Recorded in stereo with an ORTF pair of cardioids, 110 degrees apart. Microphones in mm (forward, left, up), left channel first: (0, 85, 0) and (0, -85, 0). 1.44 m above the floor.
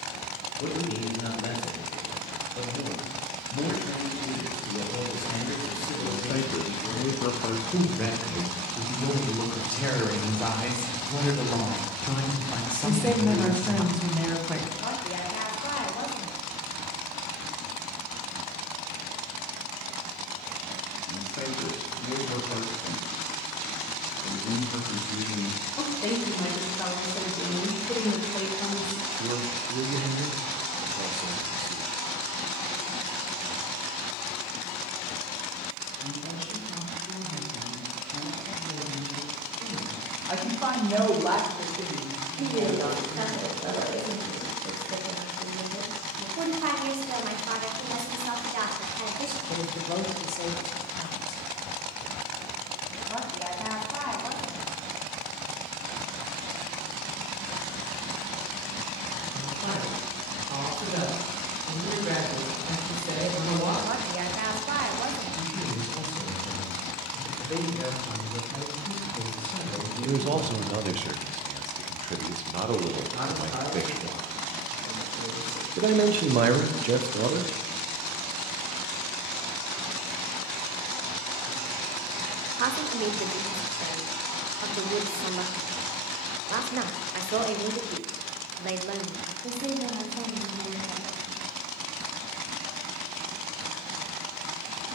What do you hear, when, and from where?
0.6 s a man speaking: 50° left, 1.5 m
6.0 s a man speaking: 45° left, 0.7 m
7.7 s a man speaking: 10° left, 1.3 m
12.8 s a woman speaking: 5° right, 1.1 m
14.8 s a woman speaking: 50° left, 1.2 m
21.1 s a man speaking: 65° left, 1.1 m
25.8 s a woman speaking: 20° left, 1.1 m
29.1 s a man speaking: 70° right, 0.8 m
36.0 s a woman speaking: 60° left, 2.5 m
40.3 s a woman speaking: 15° right, 1.9 m
42.4 s a woman speaking: 30° right, 1.1 m
46.4 s a woman speaking: 55° right, 1.2 m
49.5 s a woman speaking: 70° left, 0.9 m
53.1 s a woman speaking: straight ahead, 2.5 m
59.3 s a man speaking: 50° right, 2 m
63.8 s a woman speaking: 65° right, 0.8 m
65.3 s a man speaking: 10° left, 1.9 m
70.0 s a man speaking: 45° right, 0.6 m
73.1 s a man speaking: 65° right, 2 m
75.8 s a man speaking: 55° right, 0.6 m
82.6 s a woman speaking: 55° right, 0.6 m
89.4 s a woman speaking: 35° right, 1.6 m